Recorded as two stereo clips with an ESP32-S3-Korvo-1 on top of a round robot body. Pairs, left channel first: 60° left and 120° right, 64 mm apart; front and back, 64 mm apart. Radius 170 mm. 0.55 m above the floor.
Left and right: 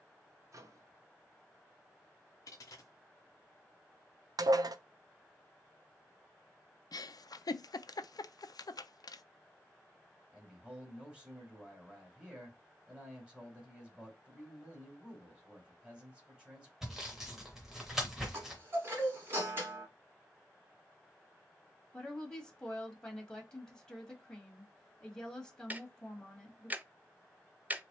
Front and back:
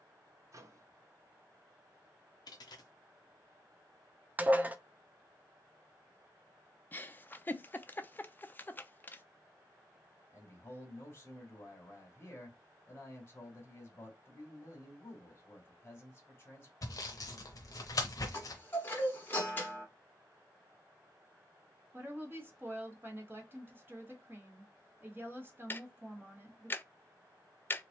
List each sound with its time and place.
0.5 s a microwave: 150° right, 1.2 m
2.5 s a dropped coin: 20° left, 0.5 m
4.4 s dishes clattering: 115° right, 0.6 m
6.9 s a giggle: 60° left, 0.5 m
10.3 s a man speaking: 45° right, 1.9 m
16.8 s sawing: 35° right, 0.5 m
18.3 s a chime: 60° right, 1.3 m
21.9 s a woman speaking: 135° left, 1.5 m
25.7 s ticking: 55° right, 0.6 m